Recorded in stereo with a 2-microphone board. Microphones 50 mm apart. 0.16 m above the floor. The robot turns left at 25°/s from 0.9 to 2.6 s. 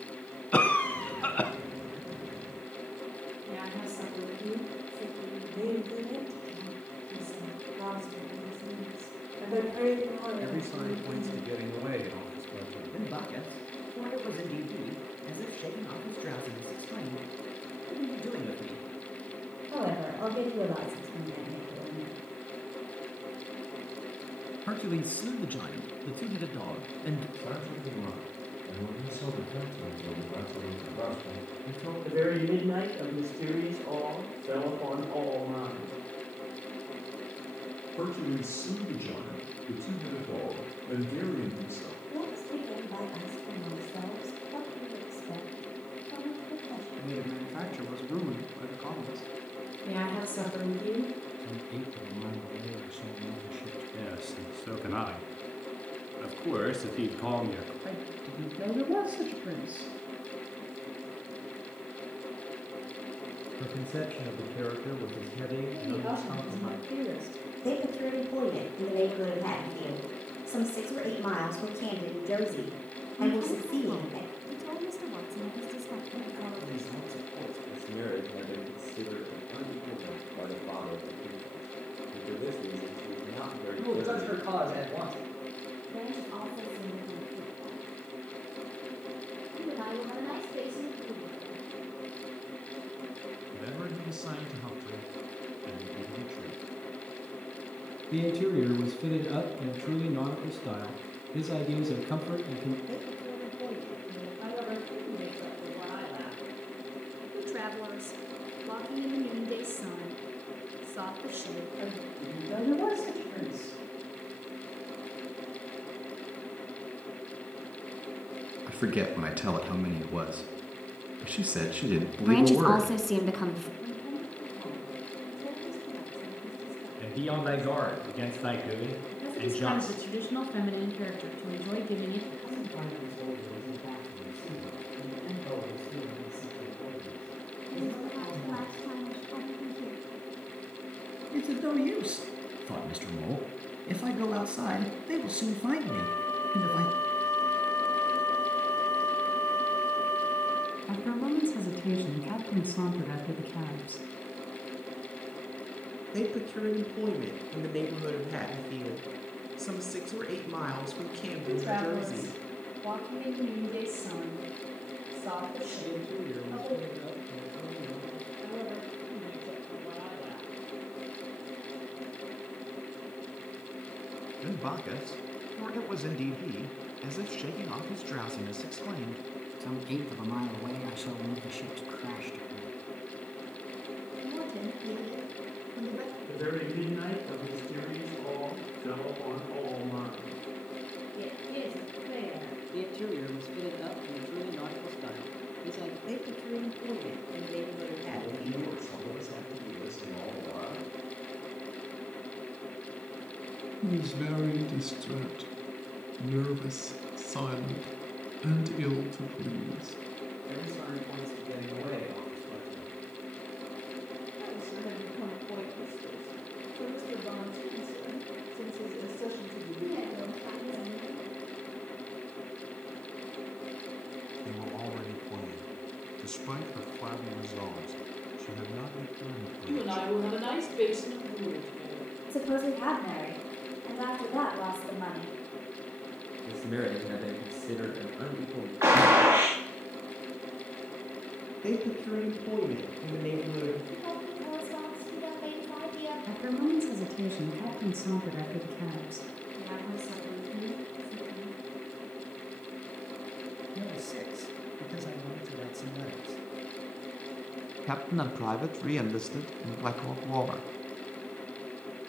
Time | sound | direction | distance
0.5 | a cough | 25° left (ahead or behind) | 1.1 m
3.5 | a woman speaking | 25° right (ahead or behind) | 4.5 m
5.5 | a woman speaking | 75° right (ahead or behind) | 8.5 m
10.4 | a man speaking | 65° right (ahead or behind) | 2.5 m
12.9 | a man speaking | 30° left (ahead or behind) | 2.5 m
19.7 | a woman speaking | 65° right (ahead or behind) | 4.5 m
24.7 | a man speaking | 35° left (ahead or behind) | 1.2 m
27.4 | a man speaking | 60° left (ahead or behind) | 6.5 m
32.0 | a man speaking | 75° right (ahead or behind) | 7 m
38.0 | a man speaking | 65° left (ahead or behind) | 6 m
42.1 | a woman speaking | 80° left | 8.5 m
47.0 | a man speaking | 5° left (ahead or behind) | 1.7 m
49.9 | a woman speaking | 40° left (ahead or behind) | 5 m
51.4 | a man speaking | 20° right (ahead or behind) | 2 m
53.9 | a man speaking | 5° left (ahead or behind) | 1.7 m
57.9 | a woman speaking | 35° right (ahead or behind) | 2.5 m
63.6 | a man speaking | 35° left (ahead or behind) | 1.6 m
65.7 | a woman speaking | 55° right (ahead or behind) | 4 m
67.6 | a woman speaking | 60° left (ahead or behind) | 6.5 m
73.2 | a woman speaking | centre (ahead or behind) | 1.9 m
76.1 | a man speaking | 70° right (ahead or behind) | 6 m
77.7 | a man speaking | 70° left (ahead or behind) | 5.5 m
83.8 | a man speaking | 75° right (ahead or behind) | 6 m
85.9 | a woman speaking | 70° right (ahead or behind) | 5 m
89.6 | a woman speaking | 65° right (ahead or behind) | 3.5 m
93.5 | a man speaking | 15° right (ahead or behind) | 1.4 m
98.1 | a man speaking | centre (ahead or behind) | 1.8 m
102.9 | a woman speaking | 10° right (ahead or behind) | 4 m
104.4 | a woman speaking | 80° right | 7 m
107.3 | a woman speaking | 50° right (ahead or behind) | 1.9 m
111.8 | a woman speaking | 70° left (ahead or behind) | 9 m
118.7 | a man speaking | 30° right (ahead or behind) | 1.6 m
122.2 | a woman speaking | 5° left (ahead or behind) | 1.4 m
123.8 | a woman speaking | 65° left (ahead or behind) | 8 m
127.0 | a man speaking | 25° left (ahead or behind) | 2.5 m
129.1 | a woman speaking | 50° left (ahead or behind) | 2.5 m
132.3 | a man speaking | 75° left (ahead or behind) | 6 m
137.7 | a woman speaking | 30° left (ahead or behind) | 1.4 m
141.3 | a man speaking | 25° right (ahead or behind) | 2 m
145.9 | a flute | 65° left (ahead or behind) | 1.0 m
150.9 | a woman speaking | 40° left (ahead or behind) | 1.7 m
156.1 | a woman speaking | 5° left (ahead or behind) | 2 m
161.4 | a woman speaking | 75° right (ahead or behind) | 9 m
165.8 | a man speaking | 25° left (ahead or behind) | 2.5 m
168.4 | a woman speaking | 35° right (ahead or behind) | 4 m
174.4 | a man speaking | 15° left (ahead or behind) | 1.5 m
179.6 | a man speaking | centre (ahead or behind) | 1.4 m
184.2 | a woman speaking | 50° right (ahead or behind) | 2.5 m
186.3 | a man speaking | 55° left (ahead or behind) | 9.5 m
191.2 | a woman speaking | 80° left | 7 m
192.7 | a man speaking | 20° left (ahead or behind) | 1.7 m
196.1 | a woman speaking | 5° right (ahead or behind) | 3.5 m
198.1 | a man speaking | 70° left (ahead or behind) | 8 m
203.8 | a woman speaking | 10° right (ahead or behind) | 1.4 m
210.5 | a man speaking | 70° right (ahead or behind) | 4.5 m
214.4 | a woman speaking | 65° left (ahead or behind) | 5.5 m
219.8 | a woman speaking | 75° right (ahead or behind) | 7 m
224.4 | a man speaking | 15° left (ahead or behind) | 1.6 m
229.7 | a woman speaking | 5° left (ahead or behind) | 4.5 m
232.3 | a woman speaking | 45° left (ahead or behind) | 6.5 m
236.5 | a man speaking | 10° right (ahead or behind) | 2 m
238.8 | a gunshot | 85° right | 4.5 m
241.6 | a woman speaking | 20° left (ahead or behind) | 3.5 m
243.9 | a woman speaking | 35° left (ahead or behind) | 4 m
246.3 | a woman speaking | 55° right (ahead or behind) | 3 m
249.6 | a woman speaking | 70° right (ahead or behind) | 7 m
253.8 | a man speaking | 5° left (ahead or behind) | 1.8 m
257.9 | a man speaking | 20° left (ahead or behind) | 1.0 m